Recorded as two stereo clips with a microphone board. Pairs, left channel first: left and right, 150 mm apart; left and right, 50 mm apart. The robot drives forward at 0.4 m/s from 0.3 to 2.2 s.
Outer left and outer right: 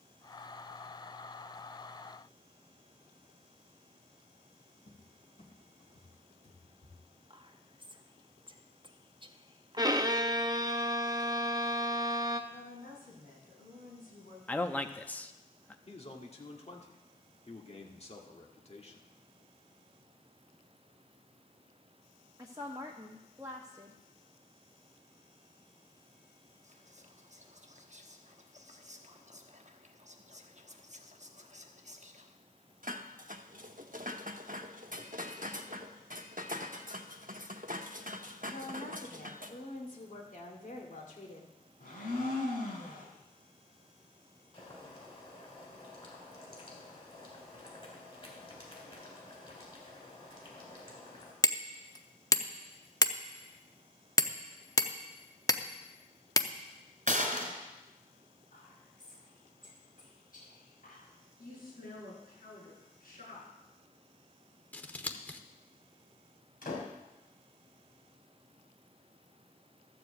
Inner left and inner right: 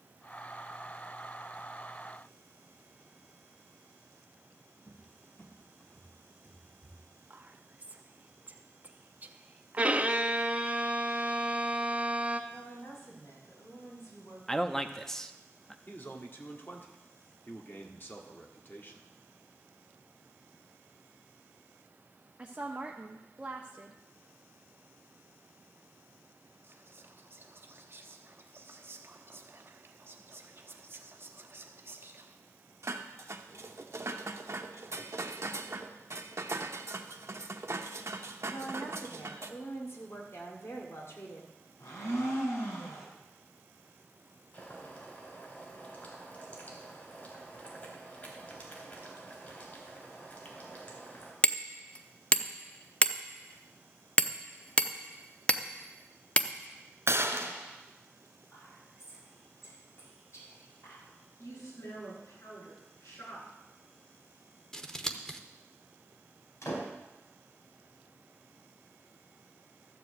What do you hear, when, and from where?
4.9 s a cupboard door: 50° left (ahead or behind), 2 m
7.3 s whispering: 35° right (ahead or behind), 0.6 m
9.8 s a violin: 25° right (ahead or behind), 0.6 m
12.5 s a woman speaking: 70° left (ahead or behind), 5 m
14.5 s a man speaking: 10° left (ahead or behind), 0.6 m
15.8 s a man speaking: 45° left (ahead or behind), 1.6 m
22.4 s a woman speaking: 20° right (ahead or behind), 0.9 m
26.6 s whispering: 50° right (ahead or behind), 1.1 m
32.8 s dishes clattering: 65° right (ahead or behind), 0.8 m
38.5 s a woman speaking: 60° left (ahead or behind), 2 m
41.8 s a blender: 80° left, 4 m
44.5 s boiling: 40° left (ahead or behind), 3.5 m
51.4 s hammering: 25° left (ahead or behind), 0.6 m
57.1 s a gunshot: 60° right (ahead or behind), 1.3 m
58.5 s whispering: 75° left (ahead or behind), 4 m
61.4 s a woman speaking: 75° left (ahead or behind), 7 m
64.7 s scissors: 10° left (ahead or behind), 0.8 m
66.6 s a door slam: 70° left (ahead or behind), 4 m